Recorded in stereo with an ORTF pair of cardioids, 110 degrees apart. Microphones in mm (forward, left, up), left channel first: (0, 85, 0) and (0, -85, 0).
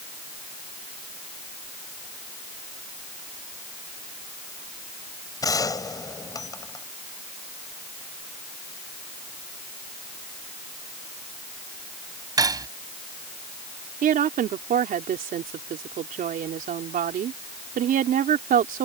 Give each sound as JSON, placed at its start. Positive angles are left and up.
{"t": 5.4, "sound": "a gunshot", "azimuth_deg": 20}
{"t": 12.4, "sound": "cutlery clinking", "azimuth_deg": -20}
{"t": 14.0, "sound": "a woman speaking", "azimuth_deg": -55}